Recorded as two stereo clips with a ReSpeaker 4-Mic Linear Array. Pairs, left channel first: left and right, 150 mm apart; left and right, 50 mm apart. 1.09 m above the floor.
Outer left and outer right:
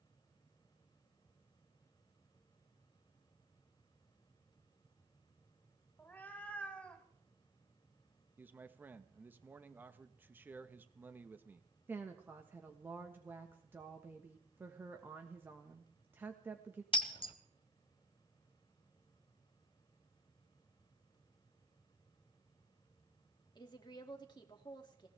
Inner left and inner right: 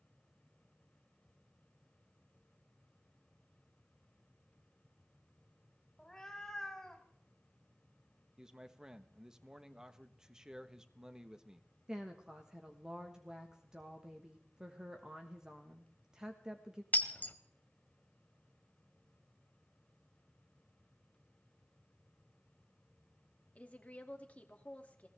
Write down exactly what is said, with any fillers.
He is my friend, and this morning offered to share his money with me. Santa Claus had a large wax doll baby for her on his arm, tucked up against... It is agreeable to keep a whole skin.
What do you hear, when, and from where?
6.0 s a cat meowing: 15° left (ahead or behind), 1.4 m; by 7.0 s 10° left (ahead or behind), 2 m
8.4 s a man speaking: 15° right (ahead or behind), 1.1 m
11.9 s a woman speaking: 15° right (ahead or behind), 1.3 m
16.9 s breaking glass: 40° left (ahead or behind), 1.4 m
23.6 s a woman speaking: 30° left (ahead or behind), 2.5 m